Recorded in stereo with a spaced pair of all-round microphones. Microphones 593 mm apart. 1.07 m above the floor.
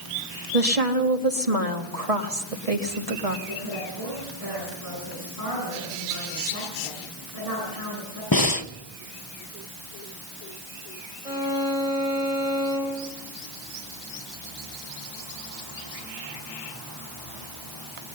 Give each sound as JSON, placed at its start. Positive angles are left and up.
{"t": 0.5, "sound": "a woman speaking", "side_deg": -80, "distance_m": 1.7}
{"t": 3.5, "sound": "a woman speaking", "side_deg": -75, "distance_m": 9.0}
{"t": 8.3, "sound": "breathing", "side_deg": 35, "distance_m": 0.8}
{"t": 11.2, "sound": "a violin", "side_deg": -5, "distance_m": 4.0}